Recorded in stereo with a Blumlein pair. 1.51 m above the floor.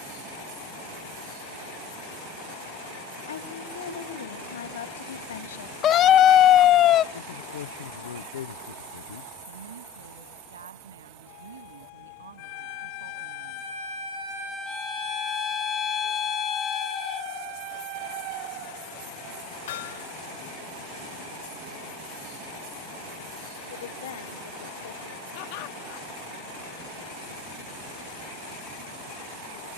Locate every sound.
3.3 s a woman speaking: 70° left, 4 m
5.8 s a scream: 30° left, 0.5 m
7.1 s a man speaking: 65° left, 0.6 m
9.5 s a woman speaking: 70° right, 2.5 m
14.7 s a violin: 20° left, 0.5 m
19.7 s hammering: 65° left, 3 m
23.7 s a woman speaking: 65° left, 2.5 m
25.4 s laughter: 45° left, 1.4 m